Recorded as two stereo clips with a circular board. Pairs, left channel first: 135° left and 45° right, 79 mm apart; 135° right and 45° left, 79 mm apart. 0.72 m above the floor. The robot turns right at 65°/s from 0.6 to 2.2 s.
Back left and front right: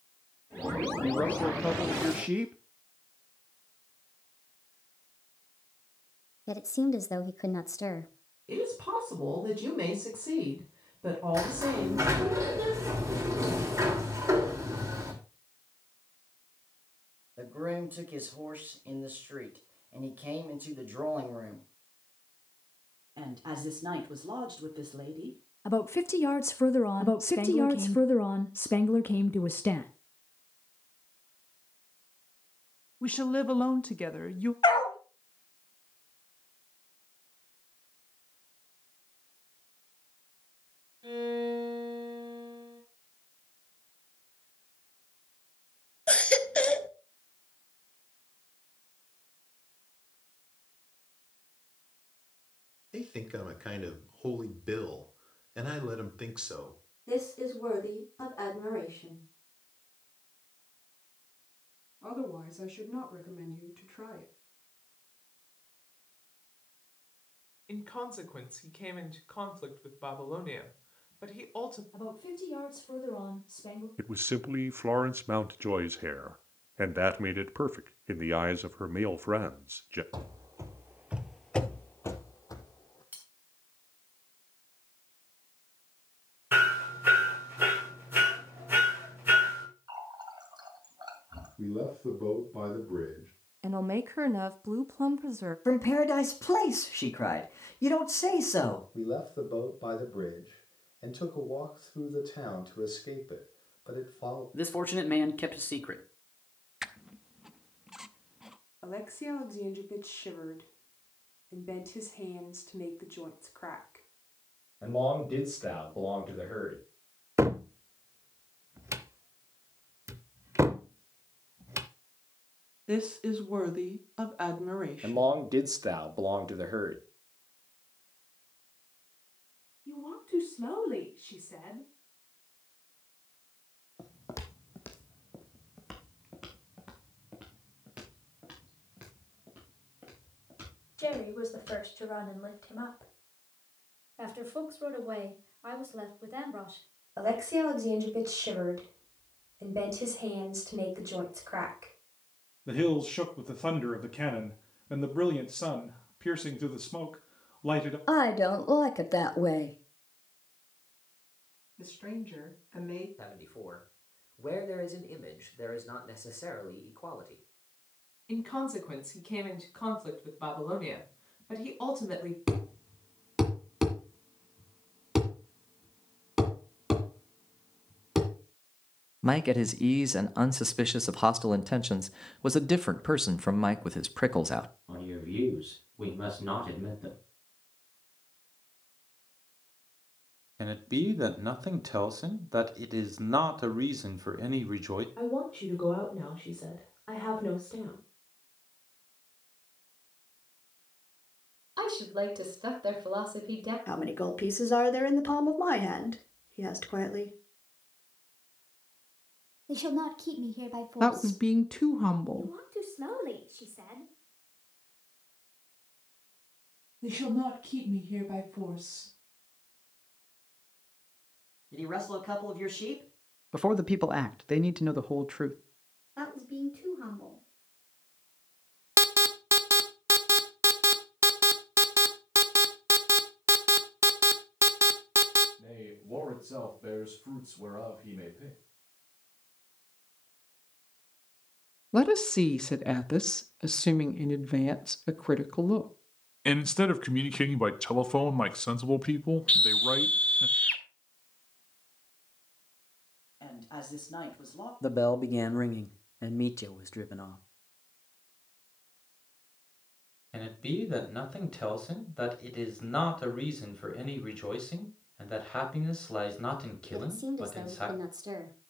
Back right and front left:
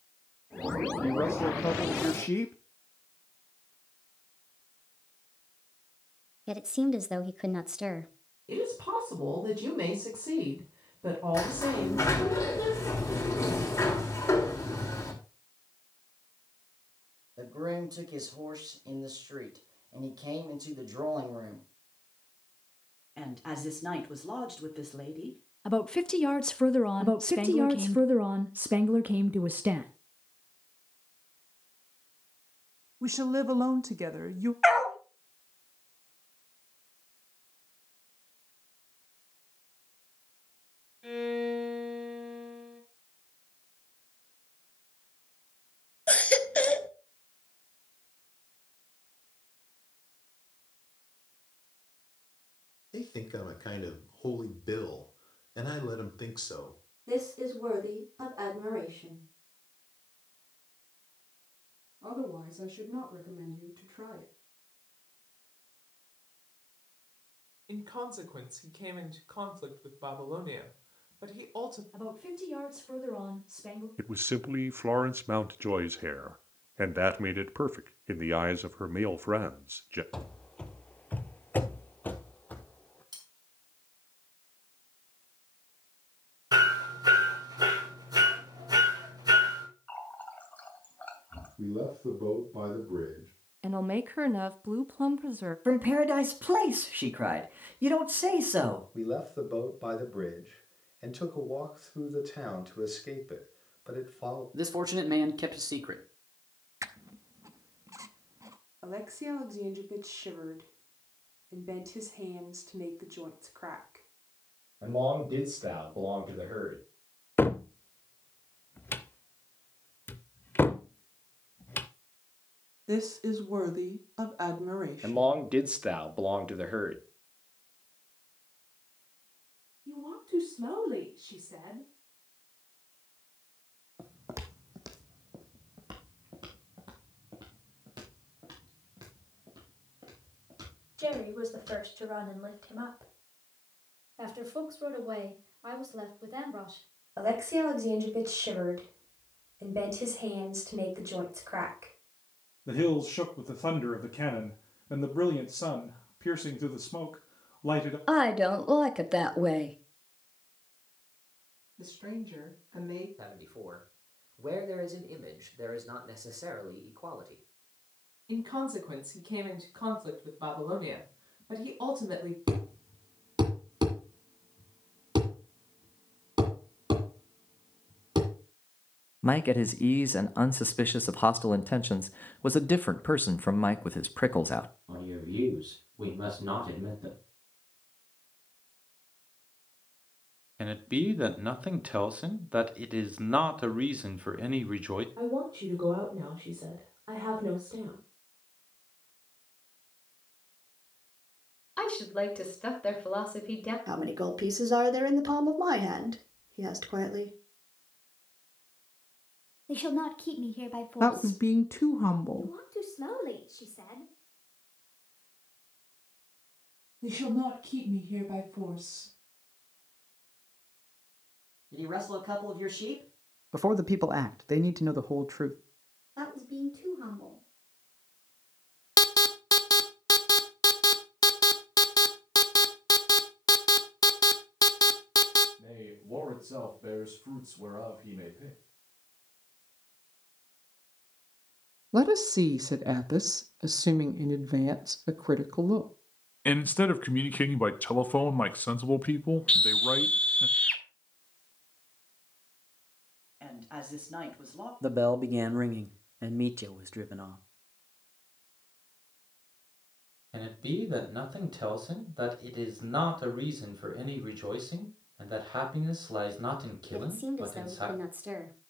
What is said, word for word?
You rustle a couple of your sheep? Yet it seemed as though he could not stir. It is possible that you may succeed, but all the same... The groom took his horse in the street, and he came into the drawing room. And as this knight was lodged with this lady... About fifty yards further on, about fifty Spangler yards came, further on, Spangler came to a stand. We shall live alone together. You... They think I'm a kind of holy Bill, and I let them think so. This is worthy of admiration. Otherwise, I should not recommend you to try it. In consequence, he came into conflict with Babylonia, but he also... About fifty yards further on, Spangler... It was simply Florence Mountjoy's hair, and that made it perfect in the eyes of her male friends. Je We left the boat by the bridge. And I'll make her enough blue plum preserve. From Paradise Place, she cried. You don't say so. We left the boat by the bridge and took a walk through the town to escape it, but it followed... This fortunate man kept a secret. Alexei Alexandrovich shivered and bent his hands to make the joints crack. And long didst thou belong to the herd. This is worthy of admiration. And long didst thou belong to the herd. You walk too slowly, she said. Jerry was the first to run and lift him up. After folks rode away, I was left with Ambrosch. Alexei Alexandrovich shivered and bent his hands to make the joints crack. The hills shook with the thunder of the cannon, and the brilliant sun, piercing through the smoke, lighted up... I don't like it that way. The stranger, a maid... seventy-four. Where there is an image, there is not necessarily equality. In consequence, he came into conflict with Babylonia, but he ultimately... Mike, at his ease and unsuspicious of hostile intentions, was a different person from Mike with his prickles out. On your views, we must not admit them. Can it be that nothing tells him that it is not a reason for any rejoicing? I want you to go out now, she said. I have no stamp. I should like to stuff their philosophy down. How many gold pieces are there in the palm of my hand? He asked quietly. They shall not keep me here by force. That was being too humble. You walk too slowly, she said. They shall not keep me here by force. Did he wrestle a couple of your sheep? Before the people act, they need to know the whole truth. That was being too humble. Nay, war itself bears fruits whereof he may pick. Let us see, said Athos, assuming in advance a critical look. And instead of communicating by telephone like sensible people, they write... And as this night was locked... The bell began ringing, and Mitya was driven off. Can it be that nothing tells him that it is not a reason for any rejoicing, and that happiness lies not in killing, but in sacrifice? It seemed as though he could not stir.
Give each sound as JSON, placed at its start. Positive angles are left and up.
{"t": 0.9, "sound": "a man speaking", "azimuth_deg": 170, "distance_m": 0.7}
{"t": 6.5, "sound": "a woman speaking", "azimuth_deg": 125, "distance_m": 0.7}
{"t": 8.5, "sound": "a woman speaking", "azimuth_deg": 15, "distance_m": 3.0}
{"t": 11.3, "sound": "a sliding door", "azimuth_deg": -90, "distance_m": 3.0}
{"t": 17.4, "sound": "a man speaking", "azimuth_deg": 20, "distance_m": 2.5}
{"t": 23.2, "sound": "a woman speaking", "azimuth_deg": -40, "distance_m": 1.9}
{"t": 25.6, "sound": "a woman speaking", "azimuth_deg": 150, "distance_m": 0.7}
{"t": 27.0, "sound": "a woman speaking", "azimuth_deg": 95, "distance_m": 0.6}
{"t": 33.0, "sound": "a woman speaking", "azimuth_deg": 70, "distance_m": 0.6}
{"t": 34.6, "sound": "a dog barking", "azimuth_deg": 135, "distance_m": 1.3}
{"t": 41.0, "sound": "a violin", "azimuth_deg": -40, "distance_m": 3.0}
{"t": 46.1, "sound": "a baby crying", "azimuth_deg": -175, "distance_m": 0.6}
{"t": 52.9, "sound": "a man speaking", "azimuth_deg": -120, "distance_m": 1.9}
{"t": 57.1, "sound": "a woman speaking", "azimuth_deg": 80, "distance_m": 5.0}
{"t": 62.0, "sound": "a woman speaking", "azimuth_deg": 40, "distance_m": 6.0}
{"t": 67.7, "sound": "a woman speaking", "azimuth_deg": 60, "distance_m": 2.0}
{"t": 71.9, "sound": "a woman speaking", "azimuth_deg": 125, "distance_m": 3.0}
{"t": 74.0, "sound": "a man speaking", "azimuth_deg": 0, "distance_m": 0.6}
{"t": 80.1, "sound": "running footsteps", "azimuth_deg": -55, "distance_m": 1.2}
{"t": 83.1, "sound": "cutlery clinking", "azimuth_deg": 25, "distance_m": 3.0}
{"t": 86.5, "sound": "hammering", "azimuth_deg": 20, "distance_m": 7.0}
{"t": 89.9, "sound": "a running tap", "azimuth_deg": -70, "distance_m": 2.5}
{"t": 91.6, "sound": "a man speaking", "azimuth_deg": 35, "distance_m": 5.0}
{"t": 93.6, "sound": "a woman speaking", "azimuth_deg": -10, "distance_m": 0.6}
{"t": 95.7, "sound": "a man speaking", "azimuth_deg": 100, "distance_m": 1.5}
{"t": 98.9, "sound": "a man speaking", "azimuth_deg": 135, "distance_m": 3.0}
{"t": 104.5, "sound": "a man speaking", "azimuth_deg": 70, "distance_m": 1.4}
{"t": 106.8, "sound": "a squeak", "azimuth_deg": 35, "distance_m": 0.6}
{"t": 108.8, "sound": "a woman speaking", "azimuth_deg": 85, "distance_m": 1.9}
{"t": 114.8, "sound": "a man speaking", "azimuth_deg": 55, "distance_m": 4.5}
{"t": 117.4, "sound": "a cupboard door", "azimuth_deg": -85, "distance_m": 0.5}
{"t": 122.9, "sound": "a woman speaking", "azimuth_deg": 25, "distance_m": 1.6}
{"t": 125.0, "sound": "a man speaking", "azimuth_deg": -25, "distance_m": 1.0}
{"t": 129.9, "sound": "a woman speaking", "azimuth_deg": 65, "distance_m": 6.0}
{"t": 134.0, "sound": "footsteps", "azimuth_deg": 105, "distance_m": 1.5}
{"t": 141.0, "sound": "a woman speaking", "azimuth_deg": 85, "distance_m": 4.5}
{"t": 144.2, "sound": "a woman speaking", "azimuth_deg": 10, "distance_m": 3.5}
{"t": 147.2, "sound": "a woman speaking", "azimuth_deg": 5, "distance_m": 4.5}
{"t": 152.7, "sound": "a man speaking", "azimuth_deg": -150, "distance_m": 1.3}
{"t": 158.1, "sound": "a woman speaking", "azimuth_deg": 120, "distance_m": 1.1}
{"t": 161.8, "sound": "a woman speaking", "azimuth_deg": 65, "distance_m": 8.0}
{"t": 163.2, "sound": "a man speaking", "azimuth_deg": 80, "distance_m": 2.5}
{"t": 168.3, "sound": "a woman speaking", "azimuth_deg": 55, "distance_m": 5.5}
{"t": 172.5, "sound": "a thud", "azimuth_deg": 40, "distance_m": 2.0}
{"t": 179.2, "sound": "a man speaking", "azimuth_deg": -120, "distance_m": 0.6}
{"t": 184.9, "sound": "a man speaking", "azimuth_deg": 35, "distance_m": 6.0}
{"t": 190.6, "sound": "a man speaking", "azimuth_deg": -25, "distance_m": 1.1}
{"t": 195.2, "sound": "a woman speaking", "azimuth_deg": 60, "distance_m": 2.5}
{"t": 201.8, "sound": "a woman speaking", "azimuth_deg": -60, "distance_m": 2.5}
{"t": 203.9, "sound": "a woman speaking", "azimuth_deg": 75, "distance_m": 1.5}
{"t": 209.7, "sound": "a woman speaking", "azimuth_deg": -70, "distance_m": 1.7}
{"t": 211.0, "sound": "a woman speaking", "azimuth_deg": -150, "distance_m": 0.8}
{"t": 212.4, "sound": "a woman speaking", "azimuth_deg": -100, "distance_m": 2.5}
{"t": 217.0, "sound": "a woman speaking", "azimuth_deg": 20, "distance_m": 5.5}
{"t": 221.7, "sound": "a man speaking", "azimuth_deg": 55, "distance_m": 7.0}
{"t": 223.5, "sound": "a man speaking", "azimuth_deg": 30, "distance_m": 0.6}
{"t": 226.2, "sound": "a woman speaking", "azimuth_deg": 25, "distance_m": 5.5}
{"t": 229.0, "sound": "an alarm", "azimuth_deg": -100, "distance_m": 0.7}
{"t": 235.6, "sound": "a man speaking", "azimuth_deg": 20, "distance_m": 5.0}
{"t": 241.9, "sound": "a woman speaking", "azimuth_deg": 55, "distance_m": 0.7}
{"t": 246.4, "sound": "a man speaking", "azimuth_deg": -160, "distance_m": 0.6}
{"t": 249.5, "sound": "a scream", "azimuth_deg": 180, "distance_m": 0.9}
{"t": 253.4, "sound": "a woman speaking", "azimuth_deg": 115, "distance_m": 3.5}
{"t": 254.8, "sound": "a man speaking", "azimuth_deg": 90, "distance_m": 0.8}
{"t": 260.3, "sound": "a man speaking", "azimuth_deg": 55, "distance_m": 3.0}
{"t": 266.9, "sound": "a woman speaking", "azimuth_deg": -20, "distance_m": 1.6}